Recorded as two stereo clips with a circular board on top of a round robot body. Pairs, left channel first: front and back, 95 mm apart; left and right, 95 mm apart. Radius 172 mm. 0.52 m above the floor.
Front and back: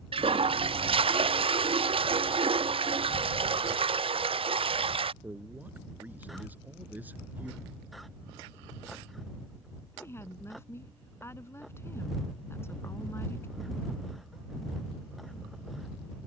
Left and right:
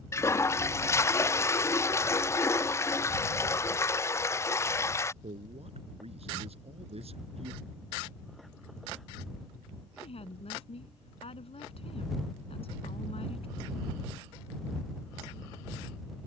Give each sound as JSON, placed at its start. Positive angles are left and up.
{"t": 0.1, "sound": "a toilet flushing", "azimuth_deg": 155}
{"t": 5.2, "sound": "a man speaking", "azimuth_deg": -105}
{"t": 9.9, "sound": "a woman speaking", "azimuth_deg": 65}